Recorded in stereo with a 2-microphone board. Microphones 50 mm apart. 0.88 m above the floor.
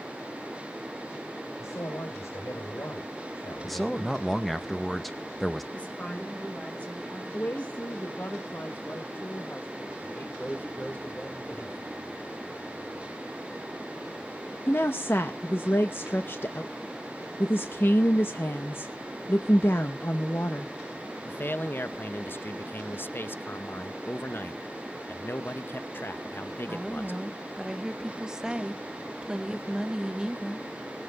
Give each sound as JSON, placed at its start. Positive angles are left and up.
{"t": 1.6, "sound": "a man speaking", "side_deg": 70, "distance_m": 3.5}
{"t": 3.6, "sound": "a man speaking", "side_deg": 5, "distance_m": 0.5}
{"t": 5.7, "sound": "a woman speaking", "side_deg": 25, "distance_m": 5.0}
{"t": 7.3, "sound": "a woman speaking", "side_deg": 45, "distance_m": 1.0}
{"t": 10.0, "sound": "a man speaking", "side_deg": 35, "distance_m": 3.0}
{"t": 14.7, "sound": "a woman speaking", "side_deg": 50, "distance_m": 0.8}
{"t": 21.2, "sound": "a man speaking", "side_deg": 45, "distance_m": 0.7}
{"t": 26.7, "sound": "a woman speaking", "side_deg": -10, "distance_m": 1.0}